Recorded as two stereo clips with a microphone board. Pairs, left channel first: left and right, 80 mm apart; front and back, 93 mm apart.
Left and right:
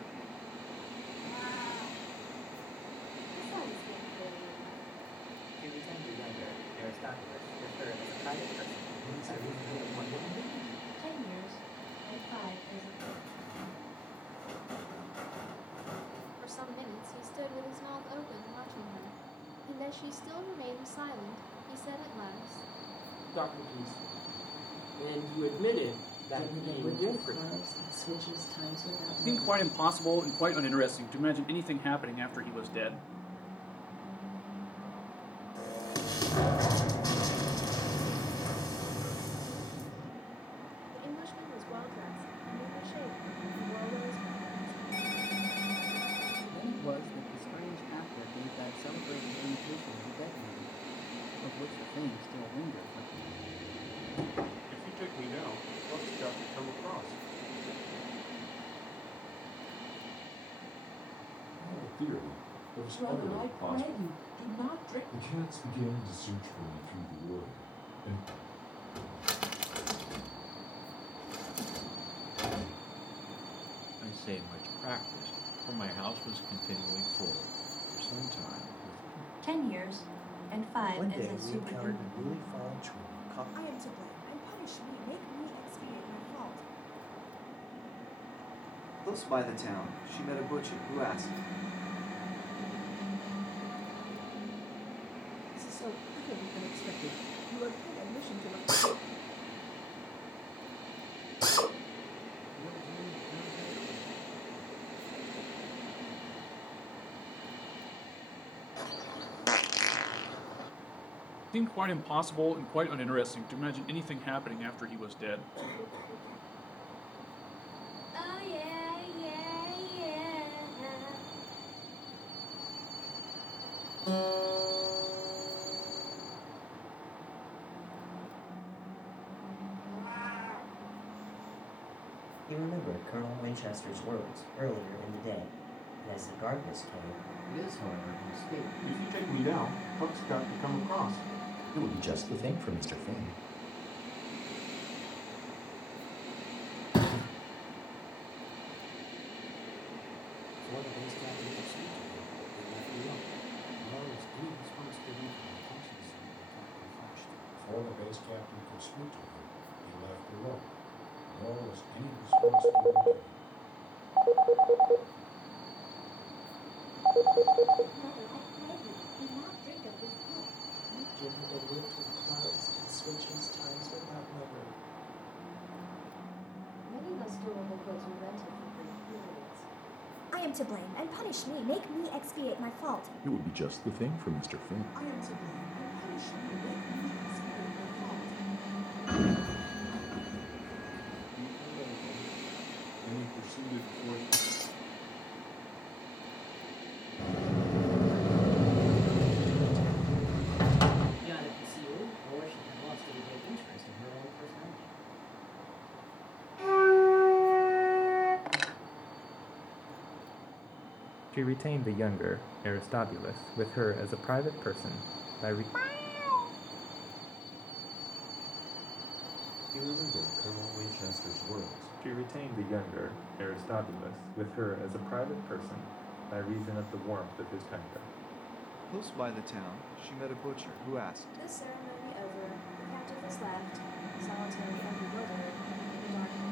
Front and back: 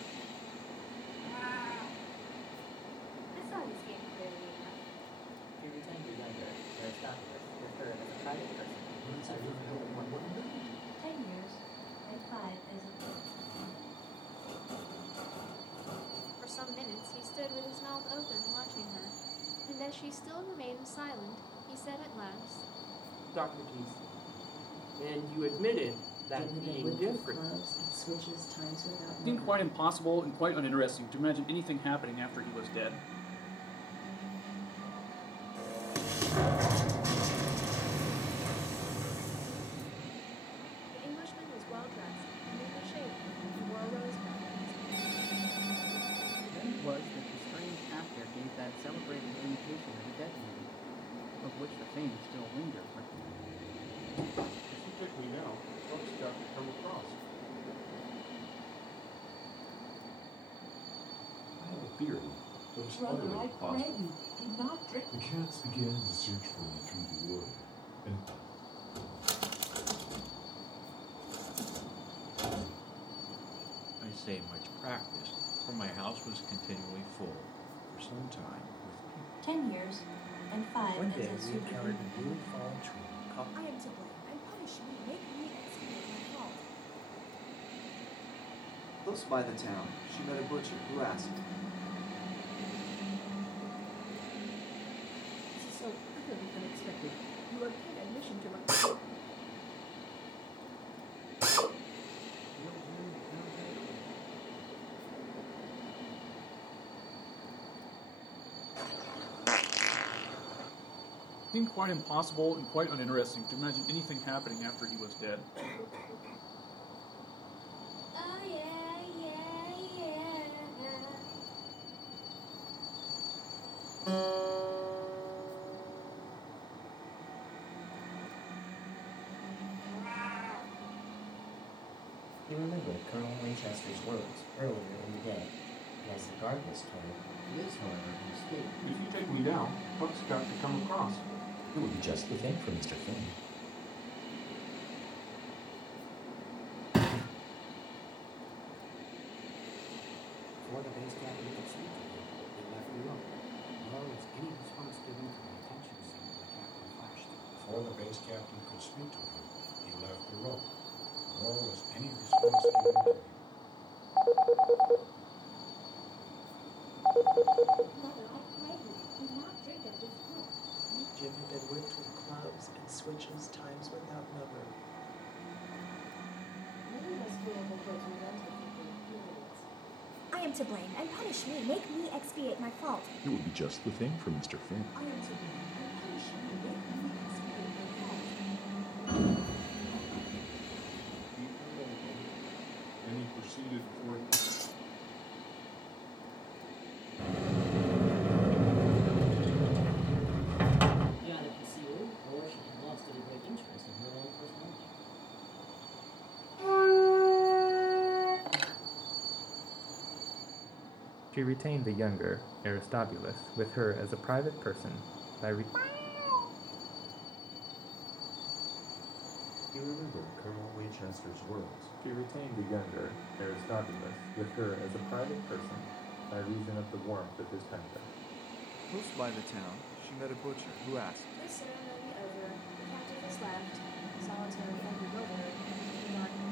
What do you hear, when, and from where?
1.2 s a cat meowing: 65° left, 1.9 m
3.4 s a woman speaking: 85° left, 4 m
5.6 s a man speaking: 5° left, 2.5 m
9.0 s a man speaking: 45° left, 7 m
11.0 s a woman speaking: 50° left, 3.5 m
13.0 s a rattle: 15° left, 2.5 m
16.4 s a woman speaking: 85° right, 1.0 m
23.4 s a man speaking: 110° left, 1.7 m
26.3 s a woman speaking: 50° left, 6.5 m
29.2 s a man speaking: 35° left, 1.1 m
35.5 s an explosion: 120° left, 2.5 m
40.9 s a woman speaking: 95° right, 1.1 m
44.9 s a ringtone: 30° left, 3 m
46.5 s a man speaking: 105° left, 0.9 m
53.1 s knocking: 20° left, 6.5 m
54.7 s a man speaking: 5° left, 4 m
61.6 s a man speaking: 70° left, 5 m
62.9 s a woman speaking: 60° left, 5 m
65.1 s a man speaking: 85° left, 4 m
68.3 s a cupboard door: 165° right, 1.3 m
74.0 s a man speaking: 60° left, 0.9 m
79.4 s a woman speaking: 20° right, 2.5 m
81.0 s a man speaking: 55° right, 1.2 m
83.5 s a woman speaking: 130° left, 1.4 m
89.0 s a man speaking: 35° left, 2.5 m
95.5 s a man speaking: 60° left, 0.8 m
98.7 s a drill: 115° left, 2.5 m
102.6 s a man speaking: 35° left, 7 m
108.8 s a bird: 55° left, 0.6 m
111.5 s a man speaking: 10° left, 0.8 m
115.5 s a cough: 90° left, 3.5 m
118.1 s singing: 10° right, 3.5 m
124.1 s a guitar: 75° left, 4.5 m
129.9 s a cat meowing: 95° left, 4 m
132.5 s a man speaking: 40° left, 3.5 m
137.5 s a man speaking: 15° left, 6.5 m
138.8 s a man speaking: 45° left, 7 m
141.7 s a man speaking: 140° right, 1.5 m
146.9 s a thud: 95° left, 2 m
150.6 s a man speaking: 65° left, 1.5 m
157.5 s a man speaking: 90° left, 3.5 m
162.3 s a phone ringing: 80° right, 0.5 m
167.9 s a woman speaking: 20° left, 4 m
171.2 s a woman speaking: 90° left, 2.5 m
176.9 s a woman speaking: 10° left, 5.5 m
180.3 s a woman speaking: 125° left, 1.2 m
183.2 s a man speaking: 100° right, 0.5 m
184.9 s a woman speaking: 40° left, 6.5 m
189.1 s a sliding door: 10° right, 6 m
191.3 s a man speaking: 100° left, 1.7 m
194.3 s dishes clattering: 55° left, 0.8 m
197.2 s a sliding door: 115° left, 1.0 m
201.2 s a man speaking: 15° right, 5 m
206.6 s a flute: 10° left, 4 m
208.5 s cutlery clinking: 175° right, 0.7 m
211.3 s a man speaking: 130° left, 0.5 m
215.7 s a cat meowing: 170° left, 0.5 m
219.7 s a man speaking: 45° right, 1.4 m
222.0 s a man speaking: 10° right, 1.7 m
228.9 s a man speaking: 140° right, 0.5 m
231.4 s a woman speaking: 50° left, 2 m